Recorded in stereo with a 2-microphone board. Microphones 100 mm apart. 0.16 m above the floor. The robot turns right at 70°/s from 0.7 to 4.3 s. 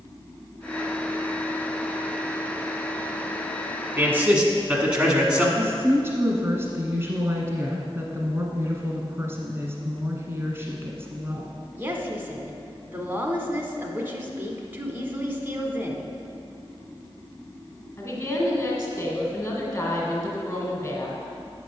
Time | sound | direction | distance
4.0 | a man speaking | 20° right (ahead or behind) | 1.3 m
5.6 | a woman speaking | 20° right (ahead or behind) | 1.3 m
11.8 | a woman speaking | 20° right (ahead or behind) | 1.0 m
18.0 | a woman speaking | 35° left (ahead or behind) | 1.9 m